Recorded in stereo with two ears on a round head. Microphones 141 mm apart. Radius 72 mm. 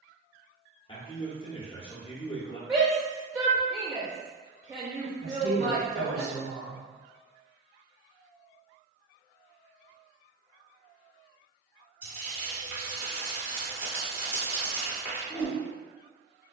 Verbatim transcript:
After you have finished, I shall give you a glass. Mister Penis! Can you fill my glass?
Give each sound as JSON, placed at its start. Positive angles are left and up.
{"t": 0.9, "sound": "a man speaking", "side_deg": 35, "distance_m": 1.0}
{"t": 2.7, "sound": "a shout", "side_deg": -10, "distance_m": 0.7}
{"t": 5.2, "sound": "a woman speaking", "side_deg": -70, "distance_m": 1.9}
{"t": 12.0, "sound": "frying", "side_deg": -15, "distance_m": 1.6}
{"t": 15.3, "sound": "a whoosh", "side_deg": -20, "distance_m": 1.3}